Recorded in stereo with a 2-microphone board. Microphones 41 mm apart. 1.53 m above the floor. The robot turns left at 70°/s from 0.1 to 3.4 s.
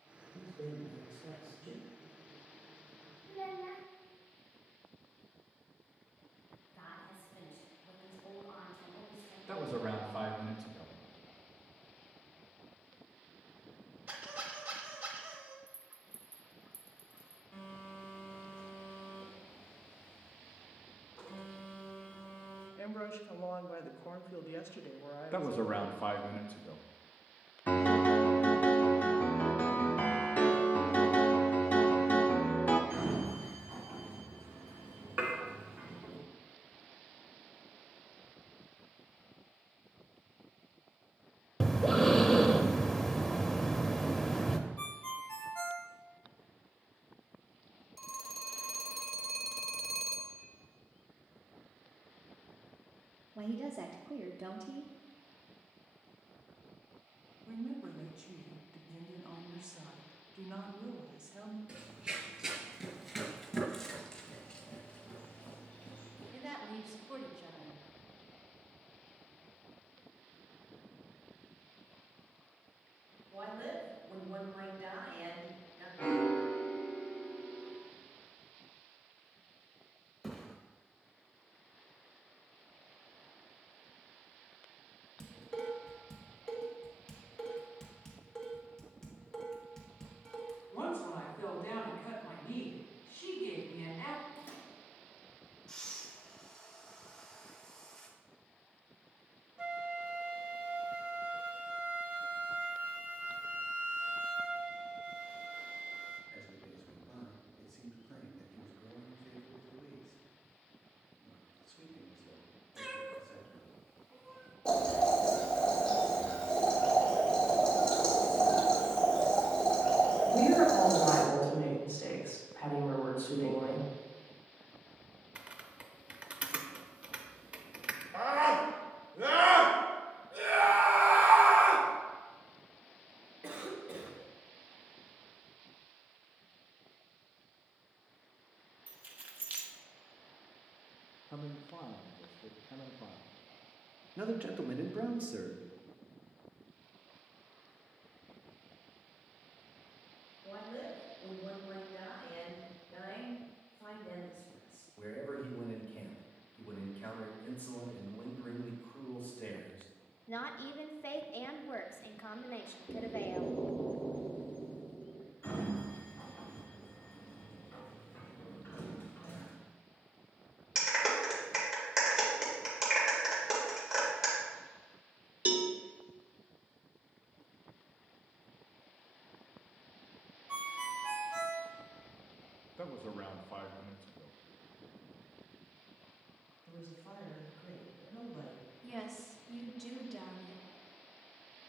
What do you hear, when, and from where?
0.3 s a man speaking: 20° left, 1.2 m; by 1.9 s 85° right, 1.2 m
3.3 s a child speaking: 30° left (ahead or behind), 1.3 m; by 3.8 s 40° left (ahead or behind), 1.3 m
6.7 s a woman speaking: 75° left (ahead or behind), 3 m
9.5 s a man speaking: 15° right (ahead or behind), 1.7 m
14.1 s a squeak: 50° right (ahead or behind), 1.3 m
15.7 s a rattle: 35° right (ahead or behind), 0.6 m
17.5 s a phone buzzing: 30° left (ahead or behind), 1.5 m
22.8 s a woman speaking: 70° left (ahead or behind), 0.6 m
25.3 s a man speaking: 40° left (ahead or behind), 0.7 m
27.7 s a piano: 45° left (ahead or behind), 0.6 m
32.9 s a sliding door: 55° right (ahead or behind), 2.5 m
35.2 s dishes clattering: 50° right (ahead or behind), 1.3 m
41.6 s breathing: 10° left (ahead or behind), 0.5 m
44.8 s a ringtone: 40° left (ahead or behind), 0.7 m
48.0 s a phone ringing: centre (ahead or behind), 0.7 m
53.4 s a woman speaking: 60° right (ahead or behind), 0.5 m
57.5 s a woman speaking: 25° right (ahead or behind), 1.2 m
61.7 s running footsteps: 30° right (ahead or behind), 1.8 m; by 66.3 s 50° left (ahead or behind), 2.5 m
66.3 s a woman speaking: 15° right (ahead or behind), 1.8 m
73.3 s a woman speaking: 75° right (ahead or behind), 2.5 m
76.0 s a piano: 40° left (ahead or behind), 3.5 m
80.2 s a thud: 5° left (ahead or behind), 0.8 m
85.2 s dishes clattering: 15° left (ahead or behind), 1.1 m
90.7 s a woman speaking: 70° left (ahead or behind), 3 m
94.3 s a microwave: 75° left (ahead or behind), 2 m
95.7 s breathing: 15° left (ahead or behind), 1.1 m
99.6 s a flute: 25° right (ahead or behind), 0.6 m
106.3 s a man speaking: 5° left (ahead or behind), 3.5 m
112.8 s a cat meowing: 10° right (ahead or behind), 0.9 m
114.7 s boiling: 25° left (ahead or behind), 1.8 m
120.2 s a woman speaking: 65° left (ahead or behind), 3 m
125.3 s typing on a keyboard: 30° right (ahead or behind), 0.5 m
128.1 s a scream: 75° right (ahead or behind), 2.0 m
133.4 s a cough: 55° right (ahead or behind), 1.7 m
138.9 s keys jangling: 45° right (ahead or behind), 0.8 m
141.3 s a man speaking: 45° left (ahead or behind), 0.5 m
144.2 s a man speaking: 40° right (ahead or behind), 0.8 m
150.4 s a woman speaking: 75° left (ahead or behind), 1.8 m
155.0 s a man speaking: 45° left (ahead or behind), 2.0 m
160.3 s a woman speaking: 60° left (ahead or behind), 0.6 m
162.9 s knocking: 65° left (ahead or behind), 1.5 m
165.4 s a sliding door: 80° left, 2 m
170.8 s a clap: 15° right (ahead or behind), 1.8 m
175.4 s a cowbell: 40° right (ahead or behind), 0.7 m
180.5 s a ringtone: 35° right (ahead or behind), 3.5 m
182.8 s a man speaking: 40° left (ahead or behind), 0.7 m
186.7 s a woman speaking: 85° left, 2.5 m
188.8 s a woman speaking: centre (ahead or behind), 1.4 m